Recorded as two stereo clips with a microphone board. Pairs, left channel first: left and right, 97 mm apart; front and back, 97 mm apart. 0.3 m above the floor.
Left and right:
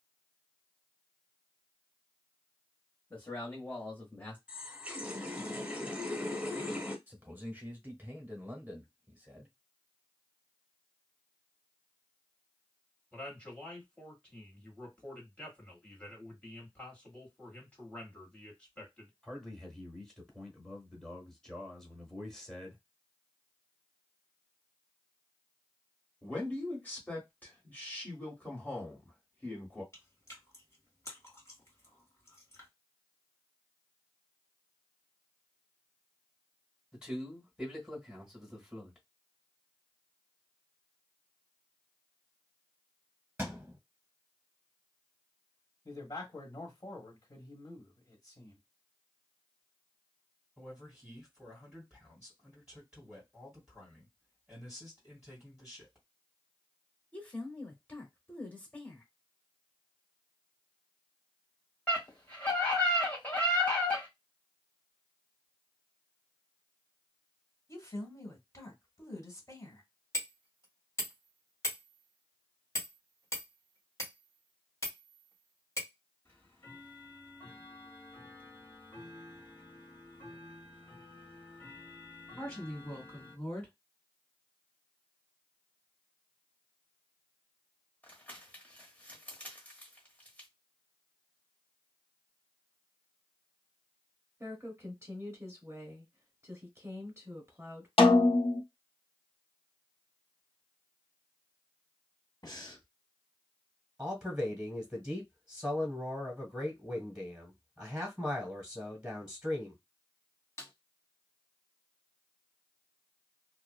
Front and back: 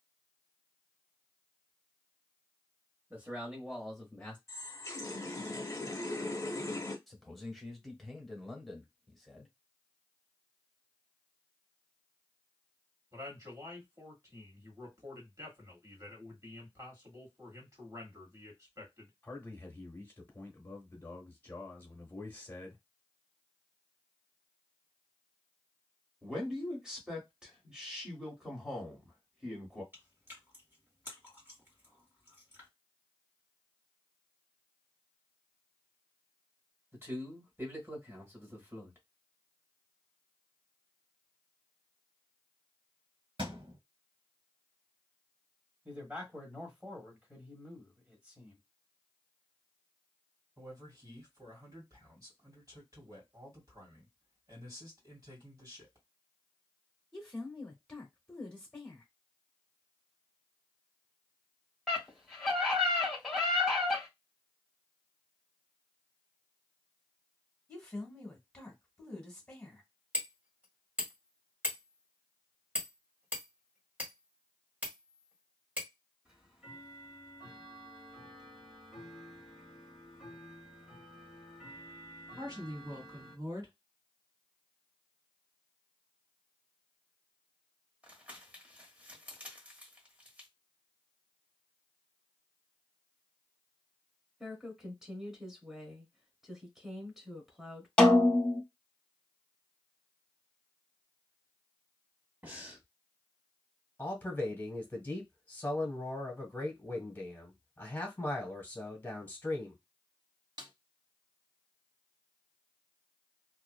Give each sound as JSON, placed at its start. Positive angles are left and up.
{"t": 3.1, "sound": "a man speaking", "azimuth_deg": 140, "distance_m": 1.0}
{"t": 4.5, "sound": "a running tap", "azimuth_deg": -20, "distance_m": 0.8}
{"t": 7.1, "sound": "a man speaking", "azimuth_deg": -85, "distance_m": 1.0}
{"t": 13.1, "sound": "a man speaking", "azimuth_deg": 160, "distance_m": 1.6}
{"t": 19.2, "sound": "a man speaking", "azimuth_deg": 10, "distance_m": 0.9}
{"t": 26.2, "sound": "a man speaking", "azimuth_deg": 115, "distance_m": 1.4}
{"t": 29.9, "sound": "chewing", "azimuth_deg": 125, "distance_m": 1.9}
{"t": 36.9, "sound": "a man speaking", "azimuth_deg": -165, "distance_m": 1.4}
{"t": 43.4, "sound": "a thud", "azimuth_deg": -160, "distance_m": 1.5}
{"t": 45.9, "sound": "a man speaking", "azimuth_deg": 110, "distance_m": 1.4}
{"t": 50.6, "sound": "a man speaking", "azimuth_deg": -170, "distance_m": 1.9}
{"t": 57.1, "sound": "a woman speaking", "azimuth_deg": 60, "distance_m": 1.0}
{"t": 61.9, "sound": "a scream", "azimuth_deg": 75, "distance_m": 1.5}
{"t": 67.7, "sound": "a woman speaking", "azimuth_deg": 80, "distance_m": 1.8}
{"t": 70.1, "sound": "hammering", "azimuth_deg": 120, "distance_m": 1.5}
{"t": 76.2, "sound": "ticking", "azimuth_deg": 110, "distance_m": 1.3}
{"t": 82.4, "sound": "a woman speaking", "azimuth_deg": 160, "distance_m": 2.0}
{"t": 88.0, "sound": "crumpling", "azimuth_deg": 130, "distance_m": 1.0}
{"t": 94.4, "sound": "a woman speaking", "azimuth_deg": -100, "distance_m": 1.1}
{"t": 98.0, "sound": "a snare drum", "azimuth_deg": 80, "distance_m": 0.6}
{"t": 102.4, "sound": "breathing", "azimuth_deg": 110, "distance_m": 1.4}
{"t": 104.0, "sound": "a man speaking", "azimuth_deg": -30, "distance_m": 1.3}
{"t": 110.6, "sound": "a snare drum", "azimuth_deg": 145, "distance_m": 1.0}